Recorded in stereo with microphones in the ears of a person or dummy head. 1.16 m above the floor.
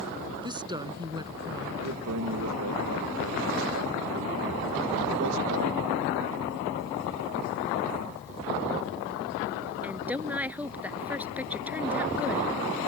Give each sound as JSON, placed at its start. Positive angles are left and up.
{"t": 0.4, "sound": "a woman speaking", "side_deg": -25}
{"t": 1.8, "sound": "a man speaking", "side_deg": -75}
{"t": 9.8, "sound": "a woman speaking", "side_deg": -10}